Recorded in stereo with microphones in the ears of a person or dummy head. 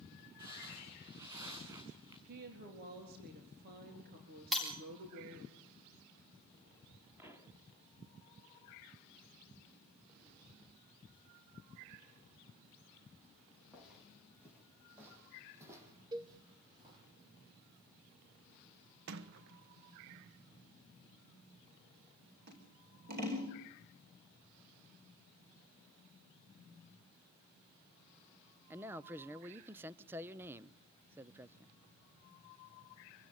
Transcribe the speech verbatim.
He and her Wallace made a fine couple as they rode away. And now, prisoner, will you consent to tell your name? Said the president.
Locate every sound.
0.4 s footsteps: 25° right (ahead or behind), 8 m
2.3 s a woman speaking: 50° right (ahead or behind), 3.5 m
4.5 s breaking glass: 5° left (ahead or behind), 6 m
7.2 s a pop: 15° right (ahead or behind), 1.5 m
13.7 s footsteps: 5° right (ahead or behind), 6 m; by 17.1 s 25° right (ahead or behind), 4 m
16.1 s a cowbell: 20° right (ahead or behind), 1.1 m
19.1 s a sliding door: 60° right (ahead or behind), 1.1 m
22.5 s scissors: 50° right (ahead or behind), 3.5 m
28.7 s a man speaking: 10° right (ahead or behind), 0.7 m